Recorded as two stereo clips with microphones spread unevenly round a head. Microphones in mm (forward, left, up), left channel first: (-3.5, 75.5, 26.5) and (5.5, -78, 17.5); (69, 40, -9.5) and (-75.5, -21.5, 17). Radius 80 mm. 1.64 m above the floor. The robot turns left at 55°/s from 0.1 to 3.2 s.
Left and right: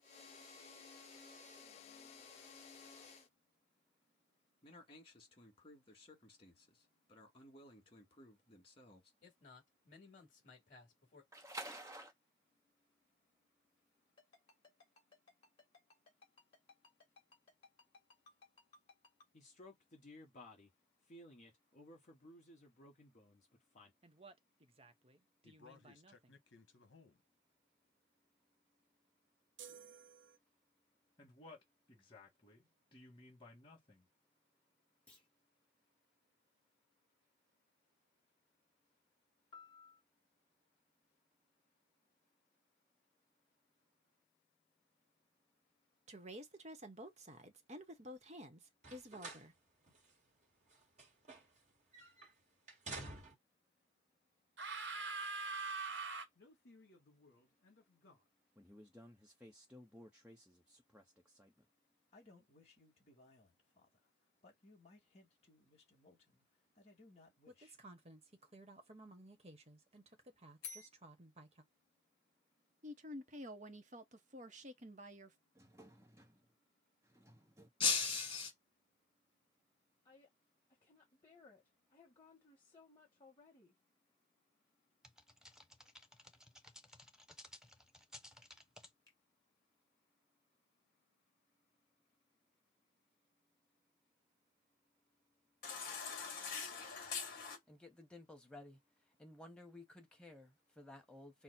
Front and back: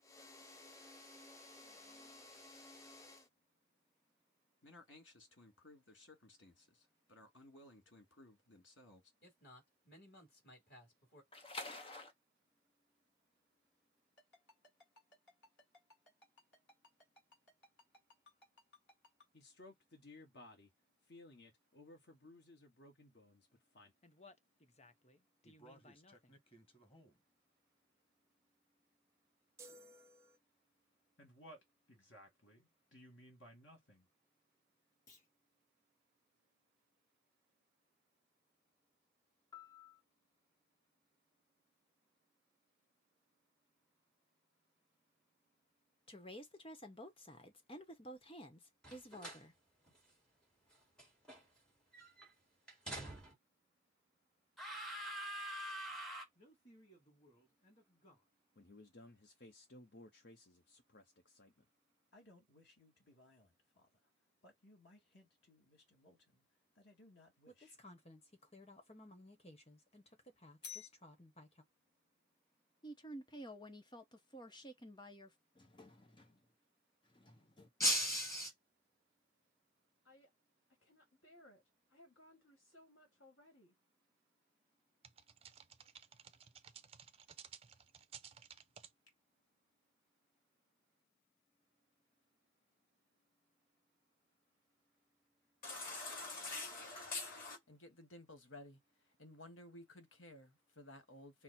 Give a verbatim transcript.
Men are anxious to improve their circumstances, but are unwilling to improve themselves. If not, many months might pass before... He stroked the dear body, feeling it over for bruises or broken bones, but fine. And what, exactly, do he you mean by nothing? He brought his Technic into the home. And what, exactly, do you mean by nothing? To raise the dress on both sides and with both hands is vulgar. No theory of the world and of God. When he was done, his face still bore traces of suppressed excitement. I don't wish you to be violent, Father, but you might hint to Mister Moulton that I do not wish... With this confidence, he cleared out from among the acacias and took the path just trodden by Cal... He turned pale when he felt the floor shaken by your... I... I cannot bear it. I have gone through so much already. And get the dimples ready, and wonder we could care for that old face.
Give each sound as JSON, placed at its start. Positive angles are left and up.
{"t": 4.6, "sound": "a man speaking", "azimuth_deg": 35, "distance_m": 2.0}
{"t": 9.2, "sound": "a man speaking", "azimuth_deg": 50, "distance_m": 3.0}
{"t": 11.3, "sound": "a splash", "azimuth_deg": -25, "distance_m": 0.8}
{"t": 14.2, "sound": "a ringtone", "azimuth_deg": 45, "distance_m": 3.0}
{"t": 19.3, "sound": "a man speaking", "azimuth_deg": 50, "distance_m": 1.1}
{"t": 24.0, "sound": "a man speaking", "azimuth_deg": -30, "distance_m": 0.7}
{"t": 25.4, "sound": "a man speaking", "azimuth_deg": 80, "distance_m": 1.4}
{"t": 29.6, "sound": "a chime", "azimuth_deg": -85, "distance_m": 0.6}
{"t": 31.2, "sound": "a man speaking", "azimuth_deg": 35, "distance_m": 1.8}
{"t": 35.1, "sound": "a clunk", "azimuth_deg": 25, "distance_m": 1.3}
{"t": 39.5, "sound": "a piano", "azimuth_deg": 85, "distance_m": 0.6}
{"t": 46.1, "sound": "a woman speaking", "azimuth_deg": -40, "distance_m": 0.9}
{"t": 48.8, "sound": "a dog barking", "azimuth_deg": -75, "distance_m": 1.6}
{"t": 54.6, "sound": "a scream", "azimuth_deg": -70, "distance_m": 1.2}
{"t": 56.4, "sound": "a man speaking", "azimuth_deg": 70, "distance_m": 3.0}
{"t": 58.5, "sound": "a man speaking", "azimuth_deg": -5, "distance_m": 0.7}
{"t": 62.1, "sound": "a man speaking", "azimuth_deg": 45, "distance_m": 2.5}
{"t": 67.5, "sound": "a woman speaking", "azimuth_deg": -35, "distance_m": 1.0}
{"t": 70.6, "sound": "a bell", "azimuth_deg": 80, "distance_m": 2.5}
{"t": 72.8, "sound": "a woman speaking", "azimuth_deg": -45, "distance_m": 0.8}
{"t": 75.5, "sound": "a drawer", "azimuth_deg": -25, "distance_m": 0.8}
{"t": 77.8, "sound": "breaking glass", "azimuth_deg": 95, "distance_m": 1.8}
{"t": 80.0, "sound": "a woman speaking", "azimuth_deg": 30, "distance_m": 1.6}
{"t": 85.0, "sound": "typing on a keyboard", "azimuth_deg": -175, "distance_m": 0.6}
{"t": 89.1, "sound": "a finger snap", "azimuth_deg": 30, "distance_m": 1.5}
{"t": 95.6, "sound": "a baby crying", "azimuth_deg": 60, "distance_m": 2.5}
{"t": 97.7, "sound": "a man speaking", "azimuth_deg": 10, "distance_m": 1.2}